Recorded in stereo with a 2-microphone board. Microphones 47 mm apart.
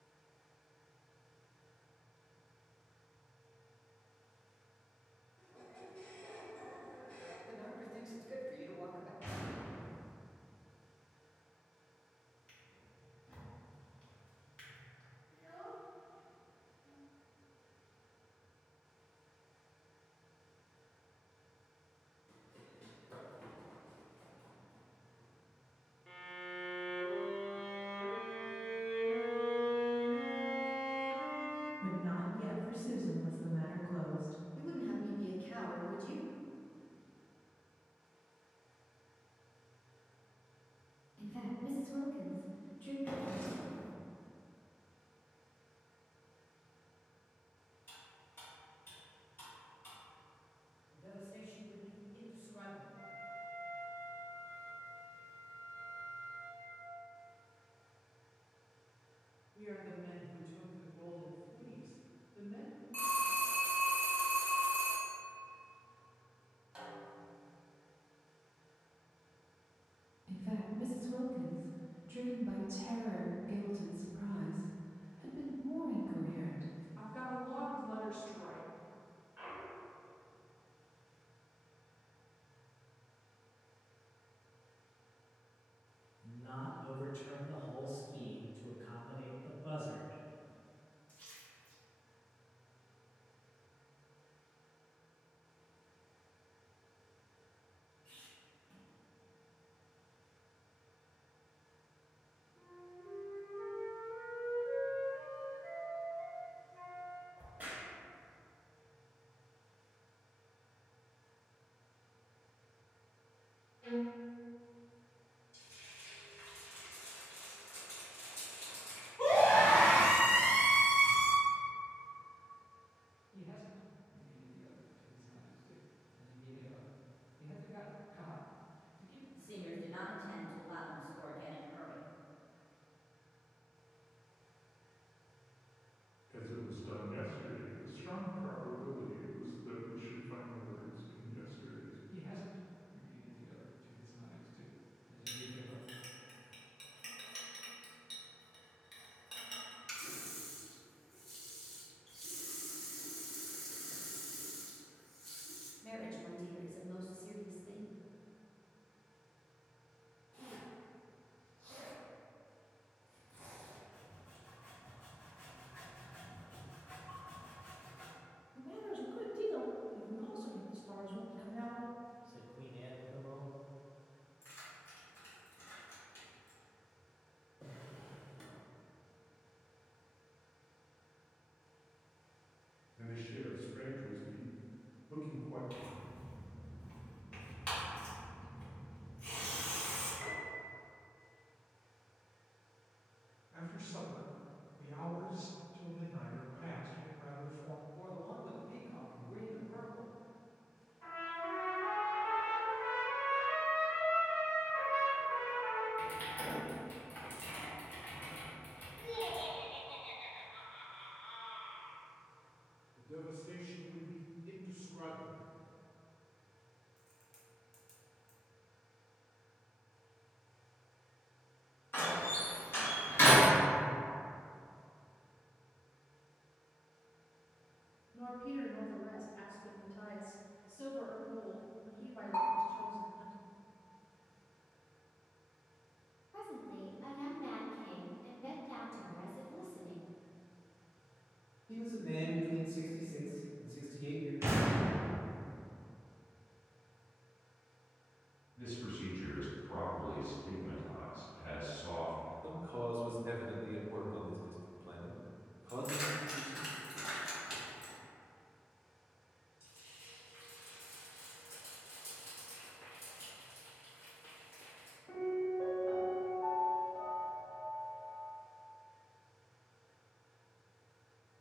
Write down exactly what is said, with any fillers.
The doctor thinks it's good for you to walk about. But not yet for Susan was the matter closed. You wouldn't have me be a coward, would you? In fact, Missus Wilkins, drink this. The devastation would be indescribable. We are the men who took the golden fleece. The men who... In fact, Missus Wilkins, driven by terror, guilt, and surprise, had been more incoherent. I've got a lot of letters to write. Not overturn the whole scheme to accommodate the buzzard. Seniors did not intend to allow them to score again in a hurry. As it was done yesterday, the strong probability is that we should find the words in yesterday's. He hasn't repeated the other to his eyes, too. As you give up. Marriage, my dear, is a most serious thing. And the sheriff's strange was looking quite after supper, the hours till midnight are passed in a crowded form. Or the one with the peacock in green and purple. Devastation would be indescribable. Nor Peter nor the rest asked of Matthias, silver or gold, when he by right was chosen. Presently, a young man came and bent down to her as if listening. He was a man between sixty-six and sixty-eight years old. This procedure is properly stigmatized as soft. Some cause was evidently at work on this distant planet. Cause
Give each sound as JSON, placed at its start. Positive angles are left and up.
{"t": 5.4, "sound": "a squeak", "side_deg": 20, "distance_m": 0.7}
{"t": 7.5, "sound": "a man speaking", "side_deg": -5, "distance_m": 0.8}
{"t": 9.2, "sound": "an explosion", "side_deg": 50, "distance_m": 1.5}
{"t": 12.5, "sound": "a drawer", "side_deg": 20, "distance_m": 0.9}
{"t": 15.3, "sound": "a child speaking", "side_deg": -5, "distance_m": 0.9}
{"t": 22.3, "sound": "running footsteps", "side_deg": 30, "distance_m": 1.9}
{"t": 26.1, "sound": "a violin", "side_deg": 15, "distance_m": 0.5}
{"t": 31.8, "sound": "a woman speaking", "side_deg": 40, "distance_m": 1.9}
{"t": 34.5, "sound": "a woman speaking", "side_deg": 30, "distance_m": 0.8}
{"t": 41.2, "sound": "a woman speaking", "side_deg": 40, "distance_m": 1.5}
{"t": 43.0, "sound": "a drawer", "side_deg": 30, "distance_m": 0.6}
{"t": 47.9, "sound": "cutlery clinking", "side_deg": 50, "distance_m": 1.5}
{"t": 50.9, "sound": "a man speaking", "side_deg": 75, "distance_m": 1.6}
{"t": 53.0, "sound": "a flute", "side_deg": -65, "distance_m": 0.7}
{"t": 59.5, "sound": "a woman speaking", "side_deg": 80, "distance_m": 1.7}
{"t": 62.9, "sound": "a phone ringing", "side_deg": 50, "distance_m": 0.7}
{"t": 66.8, "sound": "a snare drum", "side_deg": -20, "distance_m": 0.8}
{"t": 70.3, "sound": "a woman speaking", "side_deg": -55, "distance_m": 0.6}
{"t": 77.0, "sound": "a woman speaking", "side_deg": 20, "distance_m": 0.6}
{"t": 79.4, "sound": "a clunk", "side_deg": -50, "distance_m": 1.0}
{"t": 86.2, "sound": "a man speaking", "side_deg": 65, "distance_m": 1.6}
{"t": 91.1, "sound": "a splash", "side_deg": 35, "distance_m": 1.3}
{"t": 98.0, "sound": "a squeak", "side_deg": 25, "distance_m": 0.7}
{"t": 102.6, "sound": "a flute", "side_deg": 15, "distance_m": 0.8}
{"t": 107.4, "sound": "a crack", "side_deg": -35, "distance_m": 0.8}
{"t": 113.8, "sound": "a violin", "side_deg": 30, "distance_m": 0.9}
{"t": 115.5, "sound": "frying", "side_deg": 65, "distance_m": 1.4}
{"t": 119.2, "sound": "a scream", "side_deg": 45, "distance_m": 1.8}
{"t": 123.3, "sound": "a man speaking", "side_deg": 75, "distance_m": 1.5}
{"t": 129.3, "sound": "a woman speaking", "side_deg": 75, "distance_m": 1.2}
{"t": 136.3, "sound": "a man speaking", "side_deg": 65, "distance_m": 1.1}
{"t": 142.1, "sound": "a man speaking", "side_deg": 60, "distance_m": 1.7}
{"t": 145.3, "sound": "a clink", "side_deg": -5, "distance_m": 0.8}
{"t": 149.9, "sound": "a running tap", "side_deg": 5, "distance_m": 0.5}
{"t": 155.8, "sound": "a woman speaking", "side_deg": 25, "distance_m": 0.6}
{"t": 160.3, "sound": "a zipper", "side_deg": 30, "distance_m": 1.5}
{"t": 163.9, "sound": "sawing", "side_deg": 50, "distance_m": 1.7}
{"t": 167.1, "sound": "a bell", "side_deg": 50, "distance_m": 1.1}
{"t": 168.6, "sound": "a man speaking", "side_deg": -25, "distance_m": 0.7}
{"t": 174.4, "sound": "keys jangling", "side_deg": 65, "distance_m": 1.0}
{"t": 177.6, "sound": "a drawer", "side_deg": 10, "distance_m": 0.8}
{"t": 183.0, "sound": "a man speaking", "side_deg": 25, "distance_m": 1.0}
{"t": 185.7, "sound": "tearing paper", "side_deg": 25, "distance_m": 1.2}
{"t": 190.2, "sound": "a piano", "side_deg": -10, "distance_m": 0.8}
{"t": 193.5, "sound": "a man speaking", "side_deg": 45, "distance_m": 1.2}
{"t": 197.9, "sound": "a man speaking", "side_deg": 80, "distance_m": 1.1}
{"t": 201.0, "sound": "a trumpet", "side_deg": 80, "distance_m": 1.8}
{"t": 206.0, "sound": "typing on a keyboard", "side_deg": 40, "distance_m": 0.7}
{"t": 209.0, "sound": "laughter", "side_deg": 20, "distance_m": 0.6}
{"t": 213.0, "sound": "a man speaking", "side_deg": -55, "distance_m": 0.6}
{"t": 217.0, "sound": "a crack", "side_deg": 0, "distance_m": 1.2}
{"t": 221.9, "sound": "a door slam", "side_deg": 55, "distance_m": 0.9}
{"t": 228.1, "sound": "a woman speaking", "side_deg": 60, "distance_m": 1.1}
{"t": 232.3, "sound": "a bell", "side_deg": 70, "distance_m": 0.6}
{"t": 236.3, "sound": "a woman speaking", "side_deg": 70, "distance_m": 1.4}
{"t": 241.7, "sound": "a man speaking", "side_deg": 80, "distance_m": 1.3}
{"t": 244.4, "sound": "an explosion", "side_deg": -75, "distance_m": 0.6}
{"t": 248.6, "sound": "a man speaking", "side_deg": 35, "distance_m": 1.4}
{"t": 252.4, "sound": "a man speaking", "side_deg": -55, "distance_m": 0.6}
{"t": 255.7, "sound": "keys jangling", "side_deg": -10, "distance_m": 1.0}
{"t": 259.6, "sound": "frying", "side_deg": 60, "distance_m": 1.3}
{"t": 265.1, "sound": "a piano", "side_deg": 50, "distance_m": 0.7}